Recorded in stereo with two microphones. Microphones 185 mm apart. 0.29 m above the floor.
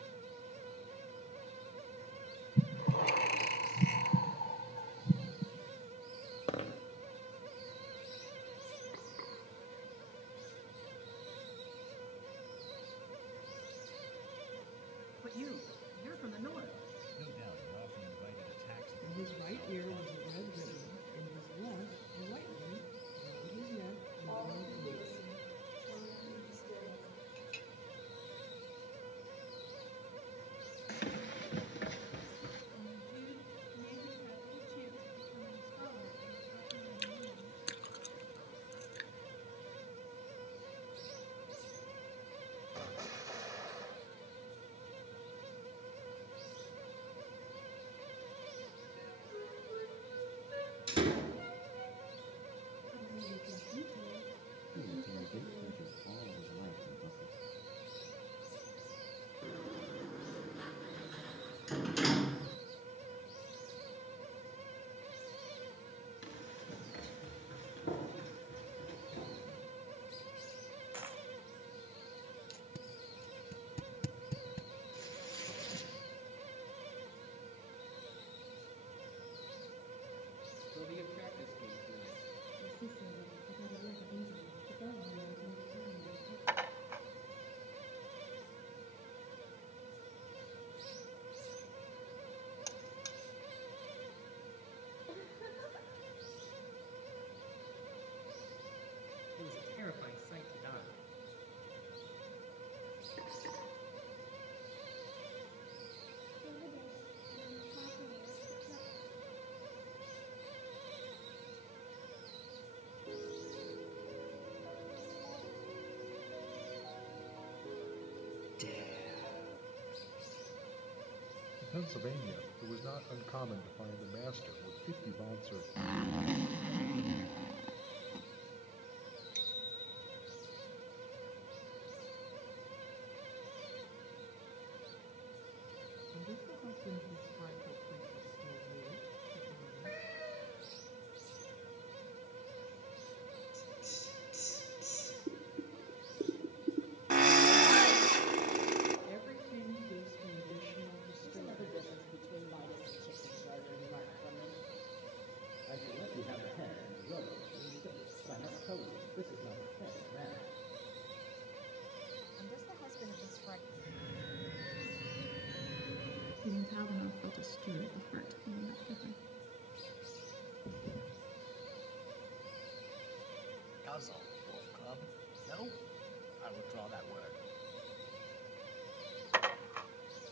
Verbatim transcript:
But you, you're from the north. No doubt, you're often invited to taxi. In his right ear was a red ribbon, in his left a white one, around his neck a gold lace. There'll be a practice game tonight. My sister said I gotta work at India to go on where I can make time and help. It was a terrifying sight to die. The other day, when I was talking to the truck. In Pennsylvania, it was not uncommon to find a master with fifty bondservants. And does the husband whose frightful creature still live? Said Merlin. Every king gives the additional disturbance. There's another difference between Midas and chicken charger, remarked Fleming. I shall let you have the head and the robe if you insist, but I must tell you, this is not a pleasant matter. And does the husband of this frightful... King Palinov felt a stir at the heart and went up to her. Guzzle, Wolf Club. No? I will draw that word.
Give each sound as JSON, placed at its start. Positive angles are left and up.
{"t": 2.6, "sound": "breathing", "side_deg": 60, "distance_m": 1.2}
{"t": 6.5, "sound": "a dropped coin", "side_deg": 35, "distance_m": 0.6}
{"t": 8.9, "sound": "frying", "side_deg": 75, "distance_m": 4.5}
{"t": 15.2, "sound": "a man speaking", "side_deg": -10, "distance_m": 3.5}
{"t": 17.2, "sound": "a man speaking", "side_deg": -55, "distance_m": 1.4}
{"t": 19.0, "sound": "a woman speaking", "side_deg": 50, "distance_m": 2.5}
{"t": 24.3, "sound": "a woman speaking", "side_deg": 55, "distance_m": 9.0}
{"t": 27.4, "sound": "a clink", "side_deg": 45, "distance_m": 1.5}
{"t": 30.9, "sound": "running footsteps", "side_deg": 60, "distance_m": 1.2}
{"t": 32.7, "sound": "a woman speaking", "side_deg": 65, "distance_m": 2.5}
{"t": 36.7, "sound": "chewing", "side_deg": 65, "distance_m": 0.6}
{"t": 42.8, "sound": "an explosion", "side_deg": -20, "distance_m": 0.9}
{"t": 49.0, "sound": "a flute", "side_deg": 60, "distance_m": 3.0}
{"t": 50.9, "sound": "a door slam", "side_deg": -25, "distance_m": 3.0}
{"t": 52.9, "sound": "a woman speaking", "side_deg": -45, "distance_m": 3.0}
{"t": 54.8, "sound": "a man speaking", "side_deg": 65, "distance_m": 1.9}
{"t": 59.4, "sound": "a sliding door", "side_deg": 0, "distance_m": 0.5}
{"t": 66.2, "sound": "running footsteps", "side_deg": 90, "distance_m": 9.5}
{"t": 70.9, "sound": "a dropped coin", "side_deg": -10, "distance_m": 1.4}
{"t": 72.5, "sound": "tape being pulled", "side_deg": 55, "distance_m": 0.9}
{"t": 74.9, "sound": "tearing paper", "side_deg": 20, "distance_m": 6.0}
{"t": 80.7, "sound": "a man speaking", "side_deg": 0, "distance_m": 6.0}
{"t": 82.6, "sound": "a woman speaking", "side_deg": 50, "distance_m": 4.0}
{"t": 86.5, "sound": "dishes clattering", "side_deg": -15, "distance_m": 0.9}
{"t": 92.7, "sound": "a buzzer", "side_deg": 20, "distance_m": 1.6}
{"t": 95.1, "sound": "a giggle", "side_deg": 10, "distance_m": 4.5}
{"t": 99.4, "sound": "a man speaking", "side_deg": 65, "distance_m": 3.0}
{"t": 103.2, "sound": "frying", "side_deg": 65, "distance_m": 7.0}
{"t": 106.4, "sound": "a woman speaking", "side_deg": -15, "distance_m": 5.0}
{"t": 113.1, "sound": "a piano", "side_deg": -15, "distance_m": 1.0}
{"t": 118.6, "sound": "whispering", "side_deg": 50, "distance_m": 3.0}
{"t": 121.6, "sound": "a man speaking", "side_deg": 5, "distance_m": 1.2}
{"t": 125.8, "sound": "a zipper", "side_deg": -10, "distance_m": 0.9}
{"t": 129.3, "sound": "a bicycle bell", "side_deg": 45, "distance_m": 3.5}
{"t": 136.1, "sound": "a woman speaking", "side_deg": 0, "distance_m": 2.5}
{"t": 139.6, "sound": "a cat meowing", "side_deg": 30, "distance_m": 10.0}
{"t": 143.5, "sound": "a hiss", "side_deg": 35, "distance_m": 5.0}
{"t": 145.3, "sound": "boiling", "side_deg": -60, "distance_m": 0.8}
{"t": 147.1, "sound": "a drill", "side_deg": -45, "distance_m": 1.5}
{"t": 149.1, "sound": "a woman speaking", "side_deg": 65, "distance_m": 6.0}
{"t": 151.2, "sound": "a woman speaking", "side_deg": 20, "distance_m": 8.5}
{"t": 155.7, "sound": "a man speaking", "side_deg": 15, "distance_m": 6.0}
{"t": 162.4, "sound": "a woman speaking", "side_deg": 20, "distance_m": 1.0}
{"t": 163.7, "sound": "a phone ringing", "side_deg": 65, "distance_m": 2.5}
{"t": 166.4, "sound": "a woman speaking", "side_deg": -50, "distance_m": 2.5}
{"t": 170.7, "sound": "a thud", "side_deg": 45, "distance_m": 1.8}
{"t": 173.8, "sound": "a man speaking", "side_deg": -5, "distance_m": 1.5}
{"t": 179.3, "sound": "dishes clattering", "side_deg": -10, "distance_m": 0.6}